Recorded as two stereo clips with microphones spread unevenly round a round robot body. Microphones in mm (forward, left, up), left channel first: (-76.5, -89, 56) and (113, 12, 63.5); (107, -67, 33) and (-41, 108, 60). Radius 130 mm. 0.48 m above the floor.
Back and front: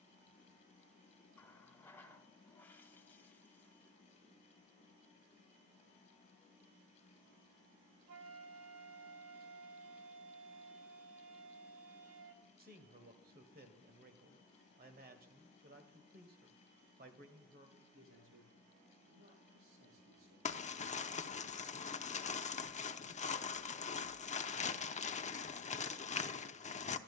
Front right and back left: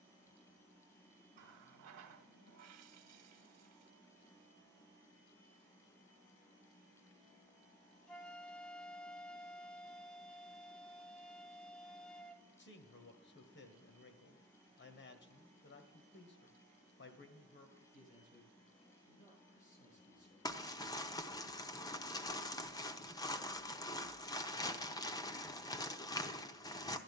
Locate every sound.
1.3 s a running tap: 130° left, 1.1 m
8.1 s a flute: 40° left, 1.1 m
12.6 s a man speaking: 15° right, 2 m
17.9 s a man speaking: 5° left, 8.5 m
20.4 s crumpling: 110° right, 0.8 m